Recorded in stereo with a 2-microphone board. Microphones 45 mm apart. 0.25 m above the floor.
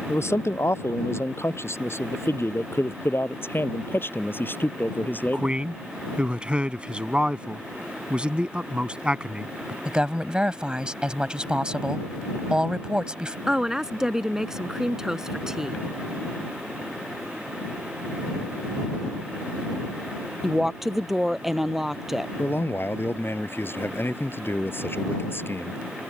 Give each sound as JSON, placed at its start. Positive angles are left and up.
{"t": 0.1, "sound": "a man speaking", "side_deg": 75}
{"t": 5.2, "sound": "a man speaking", "side_deg": -25}
{"t": 9.8, "sound": "a woman speaking", "side_deg": -20}
{"t": 13.5, "sound": "a woman speaking", "side_deg": -10}
{"t": 20.4, "sound": "a woman speaking", "side_deg": -5}
{"t": 22.4, "sound": "a man speaking", "side_deg": 55}